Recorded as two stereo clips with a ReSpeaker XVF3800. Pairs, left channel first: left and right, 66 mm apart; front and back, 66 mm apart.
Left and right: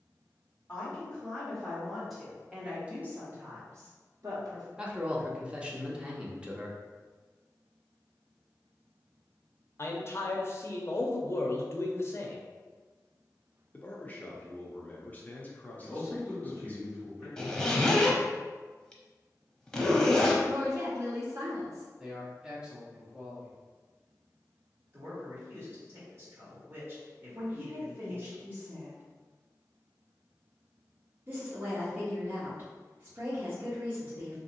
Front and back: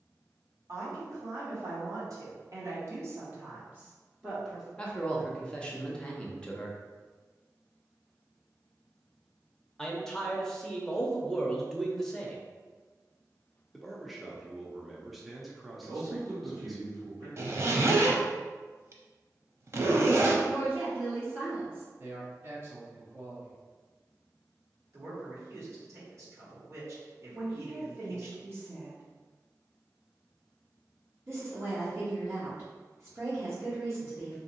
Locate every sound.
0.7 s a woman speaking: 160° left, 1.7 m; by 4.7 s 95° right, 1.3 m
4.8 s a man speaking: 50° right, 0.6 m
9.8 s a man speaking: 80° left, 0.6 m
13.7 s a man speaking: 95° left, 0.5 m
15.8 s a man speaking: straight behind, 1.7 m
17.4 s a zipper: 160° left, 0.6 m
20.4 s a woman speaking: 115° right, 1.0 m
22.0 s a man speaking: 165° right, 1.0 m
24.9 s a man speaking: 140° right, 1.6 m
27.3 s a woman speaking: 140° right, 1.0 m
31.3 s a woman speaking: 145° right, 1.1 m